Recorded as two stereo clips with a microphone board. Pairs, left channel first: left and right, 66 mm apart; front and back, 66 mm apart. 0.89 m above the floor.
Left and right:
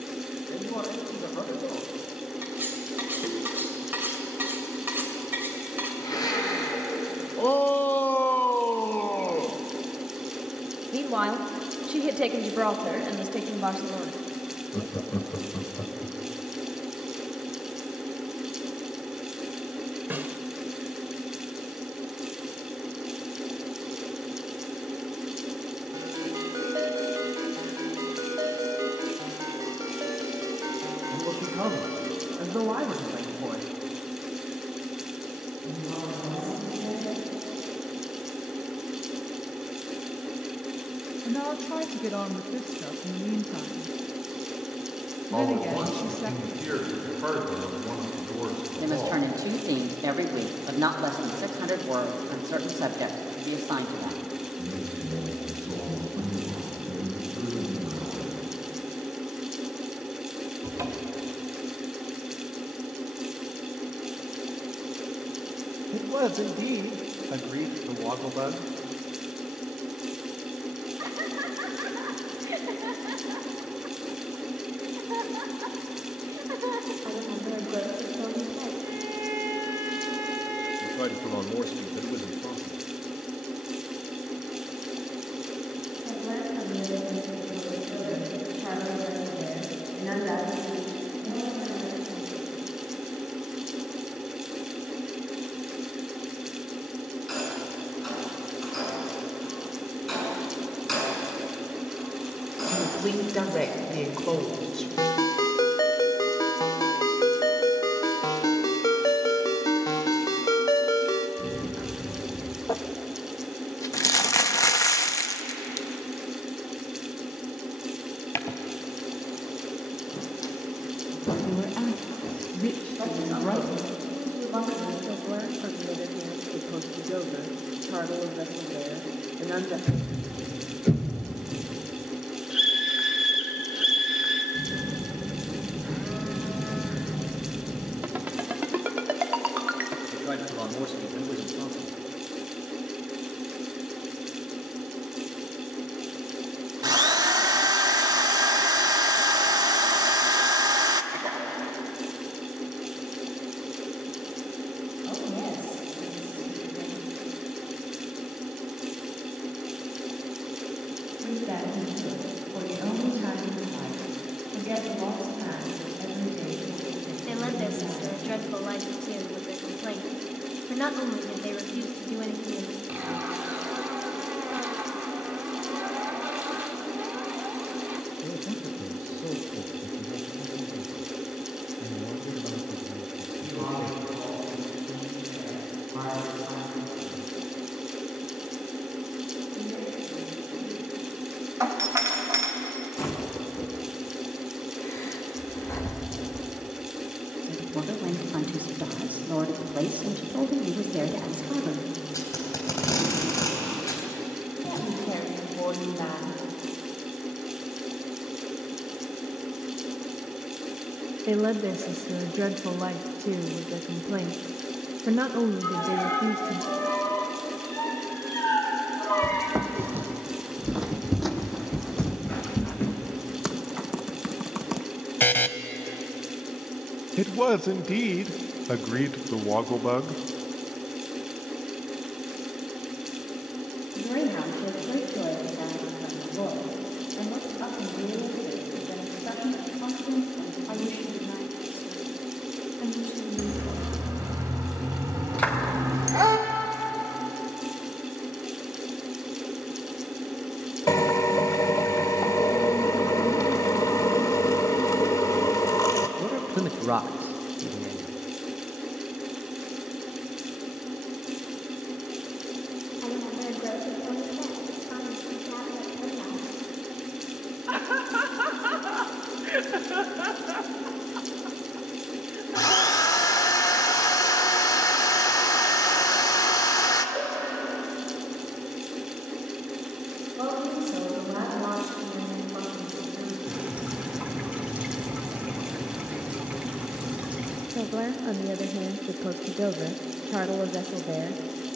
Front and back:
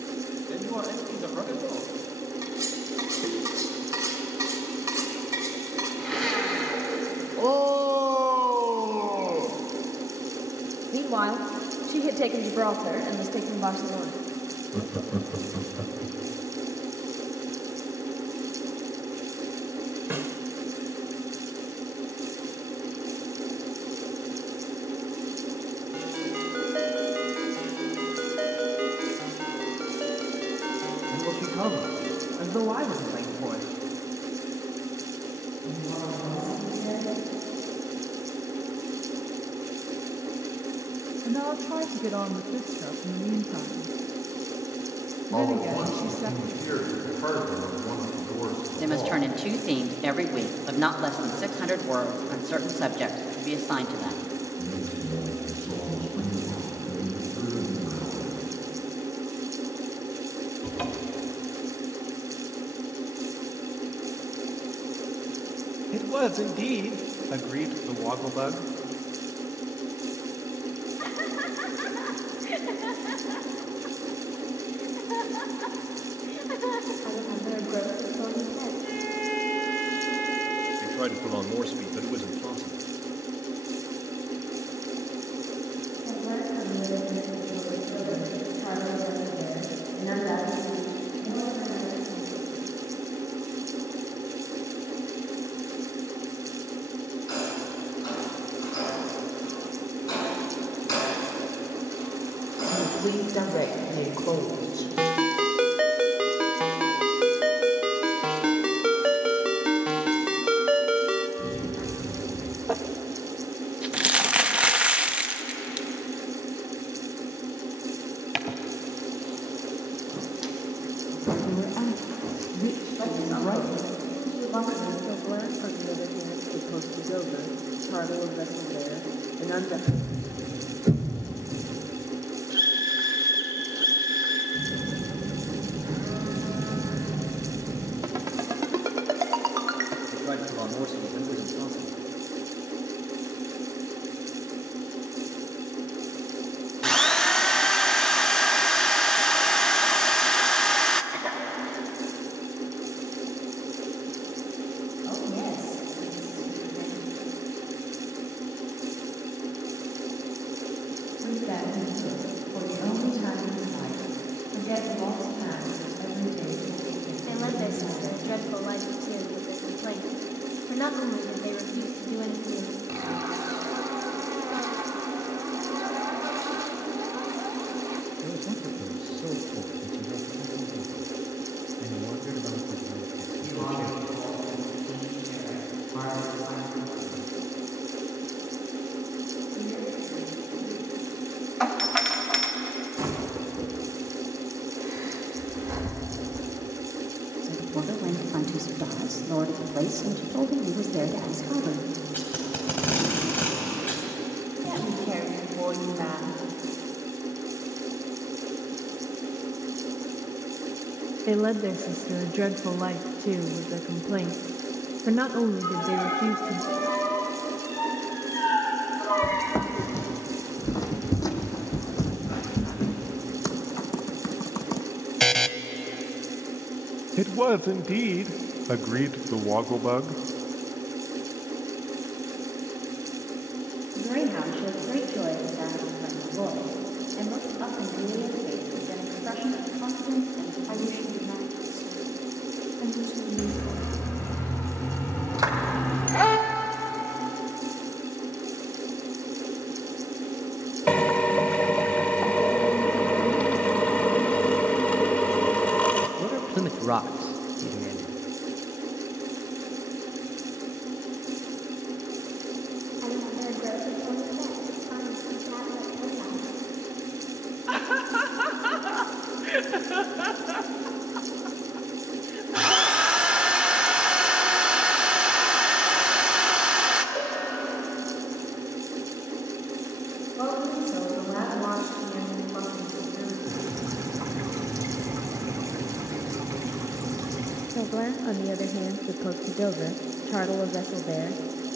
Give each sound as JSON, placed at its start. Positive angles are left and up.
{"t": 0.5, "sound": "a man speaking", "azimuth_deg": 100, "distance_m": 2.0}
{"t": 2.4, "sound": "cutlery clinking", "azimuth_deg": -145, "distance_m": 2.5}
{"t": 6.0, "sound": "a blender", "azimuth_deg": 75, "distance_m": 4.5}
{"t": 7.4, "sound": "a shout", "azimuth_deg": 145, "distance_m": 1.2}
{"t": 10.9, "sound": "a woman speaking", "azimuth_deg": -160, "distance_m": 1.6}
{"t": 14.7, "sound": "laughter", "azimuth_deg": 90, "distance_m": 1.1}
{"t": 20.1, "sound": "a snare drum", "azimuth_deg": -140, "distance_m": 0.8}
{"t": 25.9, "sound": "a ringtone", "azimuth_deg": -115, "distance_m": 2.0}
{"t": 31.1, "sound": "a man speaking", "azimuth_deg": -130, "distance_m": 1.3}
{"t": 35.6, "sound": "a woman speaking", "azimuth_deg": 10, "distance_m": 9.5}
{"t": 41.2, "sound": "a woman speaking", "azimuth_deg": 165, "distance_m": 0.6}
{"t": 45.3, "sound": "a man speaking", "azimuth_deg": -15, "distance_m": 3.0}
{"t": 48.8, "sound": "a woman speaking", "azimuth_deg": -95, "distance_m": 1.7}
{"t": 54.6, "sound": "a man speaking", "azimuth_deg": -60, "distance_m": 9.0}
{"t": 60.6, "sound": "a cupboard door", "azimuth_deg": -60, "distance_m": 1.7}
{"t": 65.9, "sound": "a man speaking", "azimuth_deg": -90, "distance_m": 1.2}
{"t": 71.0, "sound": "laughter", "azimuth_deg": -55, "distance_m": 0.8}
{"t": 77.0, "sound": "a woman speaking", "azimuth_deg": -55, "distance_m": 2.0}
{"t": 78.8, "sound": "a violin", "azimuth_deg": -50, "distance_m": 5.0}
{"t": 80.8, "sound": "a man speaking", "azimuth_deg": 95, "distance_m": 0.9}
{"t": 86.0, "sound": "a woman speaking", "azimuth_deg": -5, "distance_m": 6.0}
{"t": 91.2, "sound": "a woman speaking", "azimuth_deg": -5, "distance_m": 7.5}
{"t": 97.3, "sound": "a rattle", "azimuth_deg": 0, "distance_m": 7.5}
{"t": 102.7, "sound": "a woman speaking", "azimuth_deg": 10, "distance_m": 3.0}
{"t": 105.0, "sound": "a ringtone", "azimuth_deg": 105, "distance_m": 0.7}
{"t": 111.4, "sound": "running footsteps", "azimuth_deg": -15, "distance_m": 7.0}
{"t": 112.7, "sound": "crumpling", "azimuth_deg": 110, "distance_m": 0.8}
{"t": 118.3, "sound": "footsteps", "azimuth_deg": 95, "distance_m": 1.1}
{"t": 121.5, "sound": "a woman speaking", "azimuth_deg": 25, "distance_m": 1.1}
{"t": 123.0, "sound": "a woman speaking", "azimuth_deg": -45, "distance_m": 5.0}
{"t": 125.1, "sound": "a woman speaking", "azimuth_deg": -35, "distance_m": 1.3}
{"t": 129.9, "sound": "a thud", "azimuth_deg": -175, "distance_m": 2.5}
{"t": 132.5, "sound": "a scream", "azimuth_deg": -170, "distance_m": 2.5}
{"t": 134.6, "sound": "a phone buzzing", "azimuth_deg": 175, "distance_m": 4.5}
{"t": 138.0, "sound": "a ringtone", "azimuth_deg": -150, "distance_m": 1.2}
{"t": 140.1, "sound": "a man speaking", "azimuth_deg": 180, "distance_m": 1.4}
{"t": 146.8, "sound": "a drill", "azimuth_deg": -85, "distance_m": 0.9}
{"t": 151.1, "sound": "a cough", "azimuth_deg": -125, "distance_m": 2.5}
{"t": 155.0, "sound": "a woman speaking", "azimuth_deg": 25, "distance_m": 6.0}
{"t": 161.2, "sound": "a woman speaking", "azimuth_deg": -30, "distance_m": 5.0}
{"t": 167.3, "sound": "a woman speaking", "azimuth_deg": 15, "distance_m": 1.8}
{"t": 172.9, "sound": "a zipper", "azimuth_deg": -150, "distance_m": 1.5}
{"t": 178.2, "sound": "a man speaking", "azimuth_deg": 100, "distance_m": 1.2}
{"t": 183.4, "sound": "a man speaking", "azimuth_deg": -50, "distance_m": 9.0}
{"t": 189.5, "sound": "a woman speaking", "azimuth_deg": -40, "distance_m": 8.5}
{"t": 191.6, "sound": "a doorbell", "azimuth_deg": -80, "distance_m": 2.0}
{"t": 193.0, "sound": "breathing", "azimuth_deg": 135, "distance_m": 3.5}
{"t": 197.4, "sound": "a woman speaking", "azimuth_deg": -155, "distance_m": 1.8}
{"t": 202.1, "sound": "tape being pulled", "azimuth_deg": 60, "distance_m": 3.5}
{"t": 204.6, "sound": "a woman speaking", "azimuth_deg": 125, "distance_m": 3.5}
{"t": 211.3, "sound": "a woman speaking", "azimuth_deg": -130, "distance_m": 0.6}
{"t": 215.6, "sound": "a violin", "azimuth_deg": 40, "distance_m": 3.0}
{"t": 219.2, "sound": "footsteps", "azimuth_deg": -60, "distance_m": 1.7}
{"t": 223.4, "sound": "typing on a keyboard", "azimuth_deg": -5, "distance_m": 0.6}
{"t": 225.2, "sound": "a buzzer", "azimuth_deg": 75, "distance_m": 0.8}
{"t": 227.2, "sound": "a man speaking", "azimuth_deg": 165, "distance_m": 0.5}
{"t": 233.9, "sound": "a woman speaking", "azimuth_deg": 110, "distance_m": 1.9}
{"t": 240.7, "sound": "a woman speaking", "azimuth_deg": 35, "distance_m": 2.5}
{"t": 243.4, "sound": "a siren", "azimuth_deg": -50, "distance_m": 3.5}
{"t": 245.4, "sound": "a clap", "azimuth_deg": 155, "distance_m": 3.5}
{"t": 250.9, "sound": "a drill", "azimuth_deg": 65, "distance_m": 1.1}
{"t": 256.2, "sound": "a man speaking", "azimuth_deg": -130, "distance_m": 0.7}
{"t": 263.0, "sound": "a woman speaking", "azimuth_deg": 145, "distance_m": 3.0}
{"t": 267.7, "sound": "laughter", "azimuth_deg": -110, "distance_m": 0.9}
{"t": 272.6, "sound": "a drill", "azimuth_deg": 105, "distance_m": 1.2}
{"t": 277.1, "sound": "a cowbell", "azimuth_deg": 20, "distance_m": 2.5}
{"t": 280.4, "sound": "a woman speaking", "azimuth_deg": -65, "distance_m": 4.0}
{"t": 283.4, "sound": "dripping", "azimuth_deg": -160, "distance_m": 2.5}
{"t": 287.8, "sound": "a woman speaking", "azimuth_deg": -45, "distance_m": 0.8}